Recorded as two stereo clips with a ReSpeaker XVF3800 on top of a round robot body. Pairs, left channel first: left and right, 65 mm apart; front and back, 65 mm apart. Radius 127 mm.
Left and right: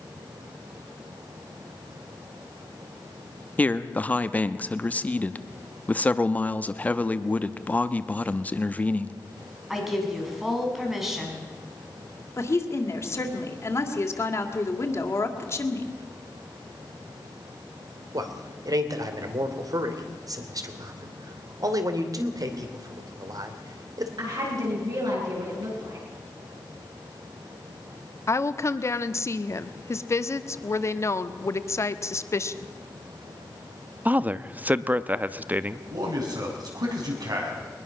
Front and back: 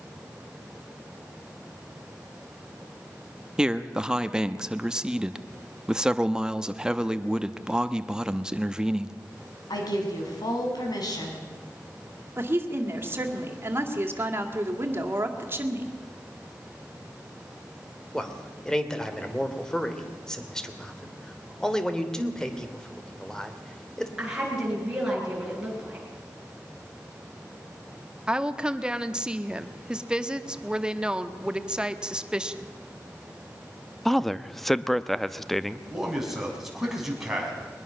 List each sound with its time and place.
3.6 s a man speaking: 115° left, 1.1 m
9.7 s a woman speaking: 5° right, 5.5 m
12.4 s a woman speaking: 130° left, 2 m
18.1 s a man speaking: 80° right, 2.5 m
24.2 s a woman speaking: 100° right, 9.5 m
28.3 s a woman speaking: 110° left, 1.1 m
34.0 s a woman speaking: 80° right, 0.8 m
35.9 s a man speaking: 95° right, 6 m